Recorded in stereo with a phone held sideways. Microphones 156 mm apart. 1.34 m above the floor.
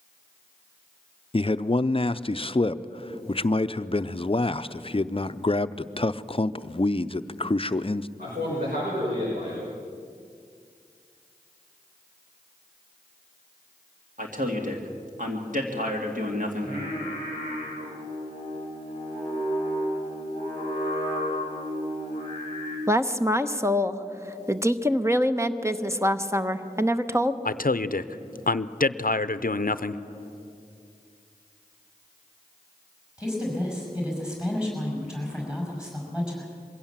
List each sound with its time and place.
1.3 s a man speaking: 35° left (ahead or behind), 0.5 m
8.2 s a man speaking: 60° right (ahead or behind), 6.5 m
14.2 s a man speaking: 55° right (ahead or behind), 2.5 m
16.6 s singing: 70° right (ahead or behind), 6.5 m
22.9 s a woman speaking: 20° right (ahead or behind), 0.8 m
27.4 s a man speaking: 65° left (ahead or behind), 0.5 m
33.2 s a woman speaking: 5° right (ahead or behind), 6.5 m